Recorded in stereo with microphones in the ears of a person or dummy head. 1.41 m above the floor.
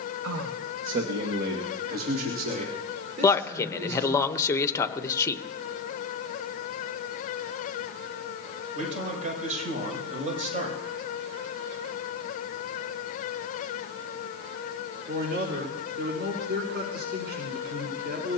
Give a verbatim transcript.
said the young lady, as who should say. Clark came in and had a long, serious talk with his chief. Wait till I've got this shoe on, and let's start. For another, there was no clear-cut distinction between cavalier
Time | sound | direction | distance
0.2 | a man speaking | 70° right (ahead or behind) | 1.1 m
3.2 | a man speaking | 15° left (ahead or behind) | 0.9 m
8.7 | a man speaking | 45° right (ahead or behind) | 7 m
15.1 | a man speaking | 55° right (ahead or behind) | 4.5 m